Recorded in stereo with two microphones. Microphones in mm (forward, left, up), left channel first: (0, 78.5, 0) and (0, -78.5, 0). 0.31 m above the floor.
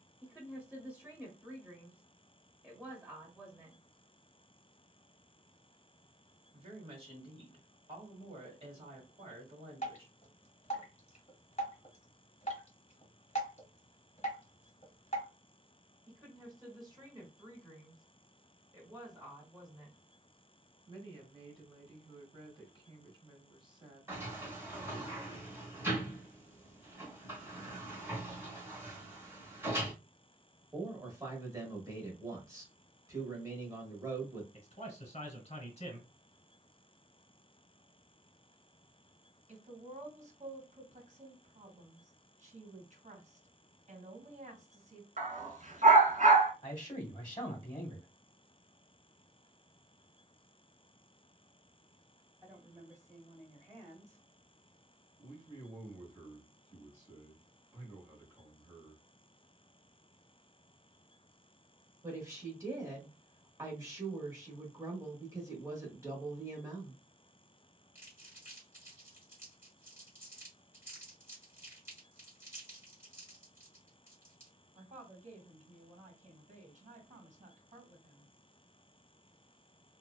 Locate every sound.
0.2 s a woman speaking: 10° right (ahead or behind), 1.3 m
6.5 s a woman speaking: 40° right (ahead or behind), 1.6 m
9.8 s dripping: 45° left (ahead or behind), 0.9 m
16.1 s a woman speaking: 25° right (ahead or behind), 1.6 m
20.9 s a woman speaking: 30° right (ahead or behind), 1.3 m
24.1 s a sliding door: 15° right (ahead or behind), 1.0 m
30.7 s a man speaking: 20° right (ahead or behind), 0.9 m
34.5 s a man speaking: 40° left (ahead or behind), 1.3 m
39.5 s a woman speaking: 50° right (ahead or behind), 1.8 m
45.2 s a dog barking: 55° right (ahead or behind), 1.0 m
46.6 s a man speaking: 20° left (ahead or behind), 1.4 m
52.4 s a woman speaking: 20° right (ahead or behind), 1.5 m
55.2 s a man speaking: 15° right (ahead or behind), 1.5 m
62.0 s a woman speaking: 20° right (ahead or behind), 1.0 m
68.0 s crumpling: 15° right (ahead or behind), 1.7 m
74.8 s a woman speaking: 50° right (ahead or behind), 1.8 m